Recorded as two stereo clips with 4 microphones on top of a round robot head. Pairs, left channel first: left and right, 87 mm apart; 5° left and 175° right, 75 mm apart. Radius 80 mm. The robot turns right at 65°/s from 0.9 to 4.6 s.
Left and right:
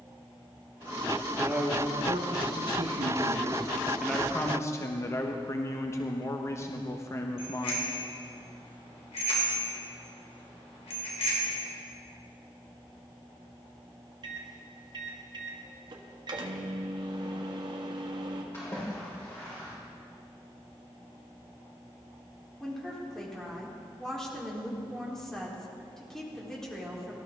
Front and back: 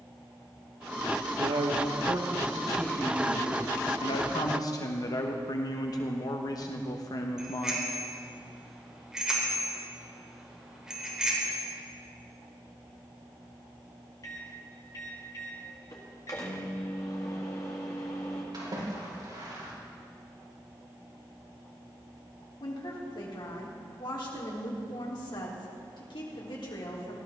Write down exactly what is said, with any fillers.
Well, I will never leave you, and I promised him that I would bring you into a more reasonable frame of mind. When perfectly dry, wash them in lukewarm suds to keep the vitriol from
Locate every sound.
1.4 s a man speaking: 175° right, 1.0 m; by 8.0 s 35° left, 1.0 m
7.4 s a bicycle bell: 100° left, 3 m
14.2 s a microwave: 60° right, 1.4 m
18.5 s a splash: 155° left, 4.5 m
22.6 s a woman speaking: 5° left, 3.5 m